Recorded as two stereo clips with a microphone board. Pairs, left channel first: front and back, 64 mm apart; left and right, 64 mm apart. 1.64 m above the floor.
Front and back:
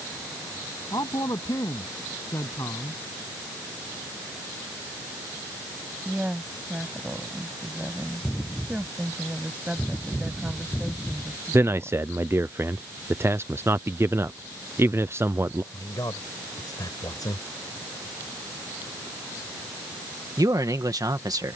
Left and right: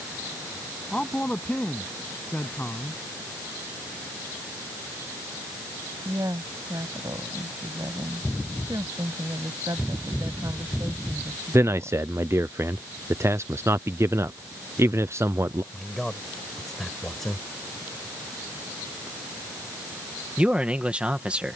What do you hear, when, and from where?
0.9 s a man speaking: 15° left; by 3.0 s 25° left
6.0 s a woman speaking: 110° right
11.5 s a man speaking: 135° right
15.7 s a man speaking: 5° left
20.4 s a man speaking: 165° right